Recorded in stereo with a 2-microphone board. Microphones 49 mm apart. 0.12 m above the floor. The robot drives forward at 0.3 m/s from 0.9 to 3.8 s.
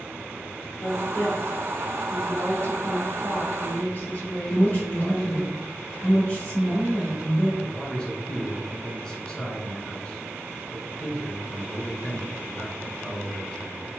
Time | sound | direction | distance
0.8 | a woman speaking | 45° left (ahead or behind) | 1.5 m
4.5 | a woman speaking | 35° left (ahead or behind) | 1.8 m
7.6 | a man speaking | 15° left (ahead or behind) | 1.3 m